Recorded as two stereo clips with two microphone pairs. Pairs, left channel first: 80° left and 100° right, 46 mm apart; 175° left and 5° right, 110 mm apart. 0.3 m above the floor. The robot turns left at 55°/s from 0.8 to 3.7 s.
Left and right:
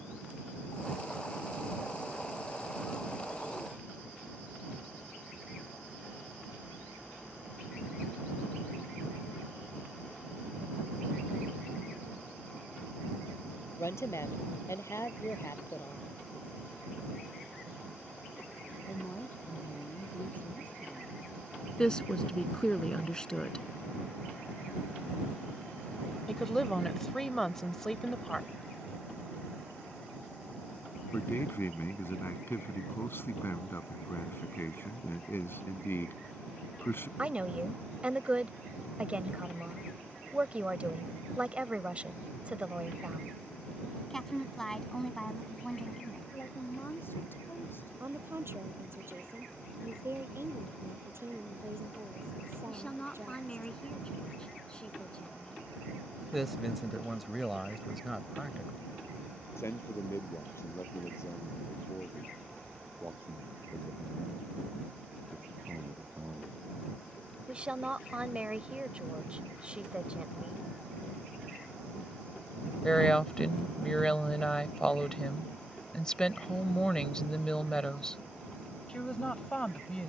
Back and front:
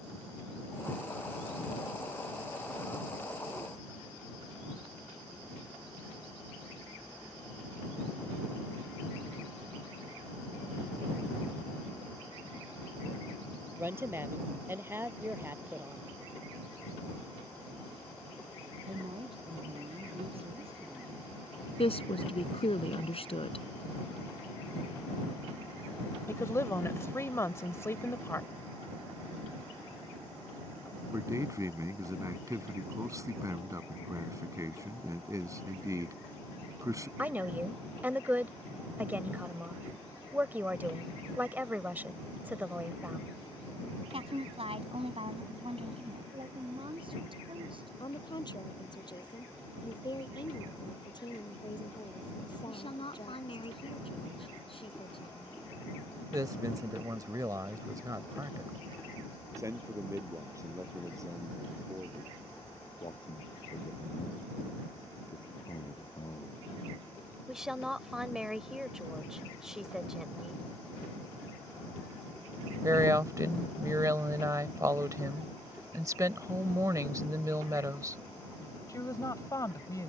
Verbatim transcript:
Run to Mammy and have your hat put on. A knife in hand, you trespass. This was to be clearly understood. He could live on it three months and sleep in the park. For daydreaming is an activity closely bound up in gratification and is, indeed, crucial. I know you, and the good, again he caught him off, work you are doing, like every Russian, said the lawyer found. Catherine replied only by a look of wondering humor. Like a monster to boast. On the contrary, answered Jason, he was very angry with me for turning and praising Horace and selling. You shall not find Mary here, George, she said gently. This, Vincent at once realized, was not practical. Send for the midwife and let her examine her before we, Watson said with a nod, as if to call it a power. We shall not find Mary here, George, she said gently. Very often, Muriel and I followed him, and spent whole mornings in the mill meadows. She was not fond of music.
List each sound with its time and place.
13.8 s a woman speaking: 65° left
18.9 s a woman speaking: 30° left
21.8 s a woman speaking: 150° left
26.3 s a woman speaking: 150° left
31.1 s a man speaking: 55° left
37.2 s a woman speaking: 65° right
44.1 s a woman speaking: straight ahead
46.3 s a woman speaking: 35° left
48.0 s a woman speaking: 135° right
52.7 s a woman speaking: 145° left
56.3 s a man speaking: 15° right
59.6 s a man speaking: 60° left
63.0 s a man speaking: 140° right
67.5 s a woman speaking: 80° right
72.8 s a woman speaking: 20° left
78.9 s a woman speaking: 140° left